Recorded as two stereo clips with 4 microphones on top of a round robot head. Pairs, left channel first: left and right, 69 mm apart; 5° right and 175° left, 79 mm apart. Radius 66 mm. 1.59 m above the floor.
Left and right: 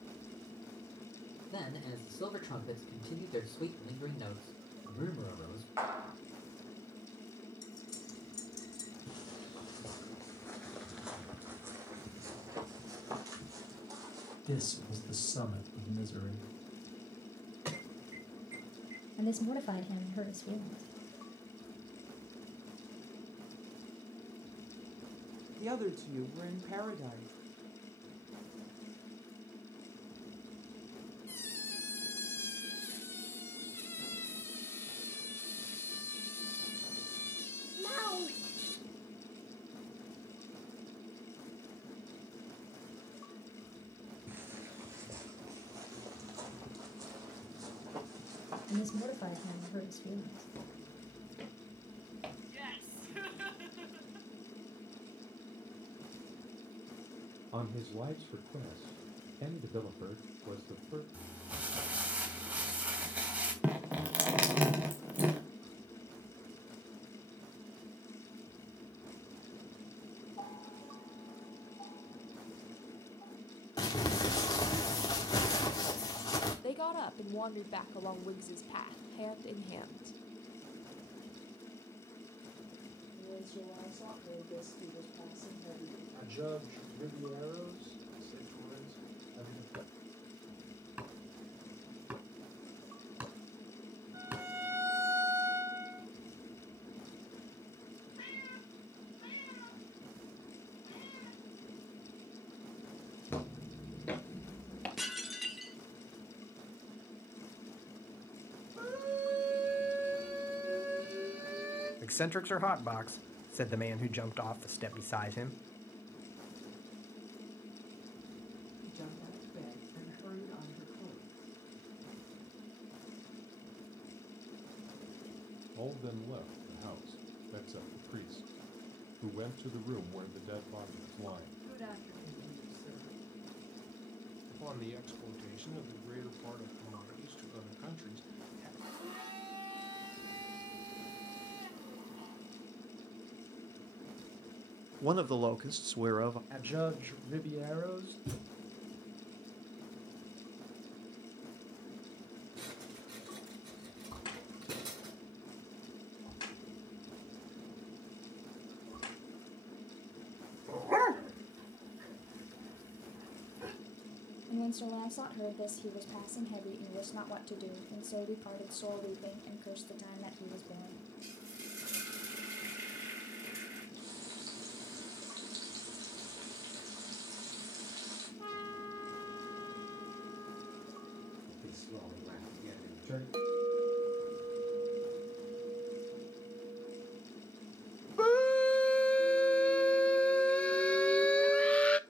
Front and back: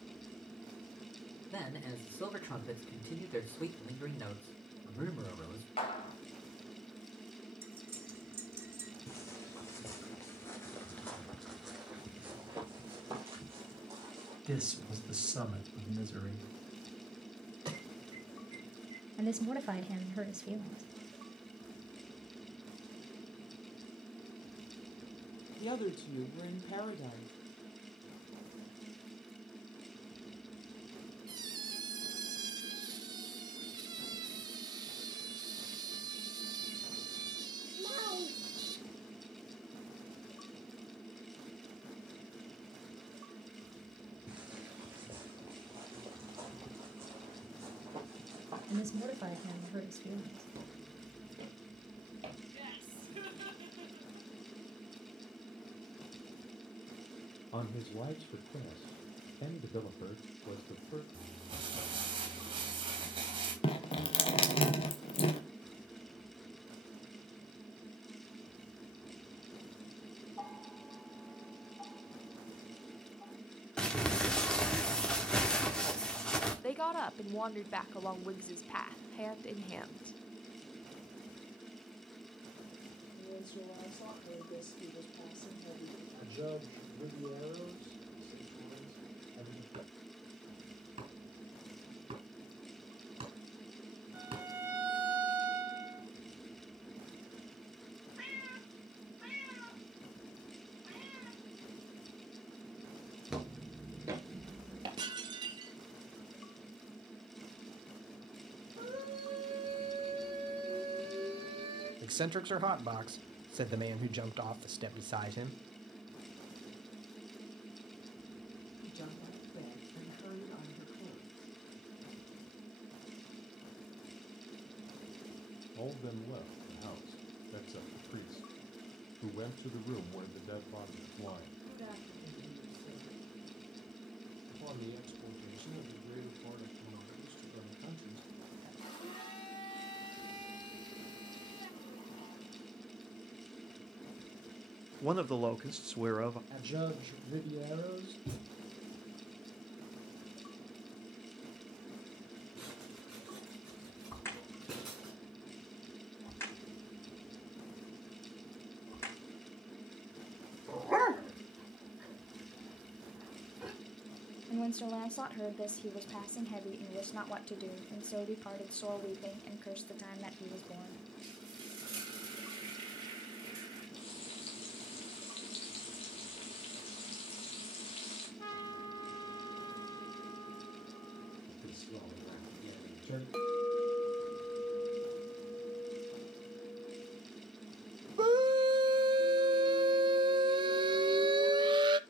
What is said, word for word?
Then, as the silver trumpets continued their sweet, lingering notes, a murmur arose. This was the summit of misery. And this mortified him and hurt his feelings. The other two were in paradise. And this mortified him and hurt his feelings. Yes! On his wife's request, Fanny de Villefort was the first. They got up and wandered back along Wiggs's path, hand in hand. What's your last thought? I guess he was passing heavy. Judge Riviero's Eccentrics or hotbox, said the man who jumped off the step beside him. He jumped off the bed and hurried on her clothes. All then left the house, except the priest, who went to the room where the dead body was lying. Good afternoon, sir. Upon the exportation of the greater part of commodities to other countries, one of the locusts whereof at Judge Riviero's And when Sir Launcelot heard this, he was passing heavy and wist not what to do, and so departed sore weeping, and cursed the time that he was born.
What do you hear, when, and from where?
1.5 s a man speaking: 60° left, 3 m
5.8 s a clap: 25° right, 1.8 m
7.6 s cutlery clinking: 110° left, 2.5 m
9.1 s footsteps: 45° left, 3 m; by 14.4 s 120° right, 4 m
14.5 s a man speaking: 95° left, 3 m
17.6 s an alarm: 140° right, 5 m
19.2 s a woman speaking: 95° left, 1.6 m
25.6 s a woman speaking: 40° right, 0.9 m
31.3 s a squeak: 145° left, 0.8 m
37.8 s a child speaking: 170° left, 0.9 m
44.3 s footsteps: 110° right, 1.6 m; by 49.7 s 120° right, 5.5 m
48.7 s a woman speaking: 120° left, 2 m
50.5 s footsteps: 130° left, 1.8 m; by 52.4 s 160° right, 3.5 m
52.5 s laughter: 160° right, 4 m
57.5 s a man speaking: 50° right, 1.0 m
61.1 s crumpling: 155° right, 4 m
63.6 s dripping: 15° right, 1.2 m
70.4 s a bell: 85° left, 3 m
73.8 s crumpling: 70° left, 1.4 m
76.6 s a woman speaking: 70° left, 0.5 m
83.2 s a woman speaking: 25° left, 4 m
86.1 s a man speaking: 125° right, 6 m
89.7 s chopping: 155° right, 4 m
94.1 s a violin: 110° right, 0.9 m
98.2 s a cat meowing: 85° left, 3 m
103.3 s footsteps: 95° left, 1.6 m; by 104.9 s 165° left, 2 m
105.0 s dishes clattering: 175° right, 0.9 m
108.8 s a scream: 150° right, 4.5 m
112.0 s a man speaking: 150° left, 0.9 m
118.8 s a woman speaking: 30° left, 4.5 m
125.8 s a man speaking: 55° right, 1.0 m
131.6 s a woman speaking: 130° right, 5 m
134.5 s a man speaking: 165° right, 1.9 m
138.8 s a blender: 50° right, 2.5 m
145.0 s a man speaking: 100° right, 0.5 m
146.5 s a man speaking: 150° right, 1.5 m
148.2 s a thud: 105° right, 5.5 m
152.6 s a drawer: 95° right, 6 m
154.1 s a crack: 55° left, 4 m
160.7 s a dog barking: 105° right, 1.0 m
164.5 s a woman speaking: 70° left, 1.0 m
171.2 s frying: 130° right, 5.5 m
174.0 s frying: 35° right, 1.8 m
178.4 s a trumpet: 35° left, 2.5 m
181.5 s a man speaking: 30° right, 1.6 m
183.3 s a clink: 95° right, 0.7 m
188.2 s a scream: 160° left, 0.6 m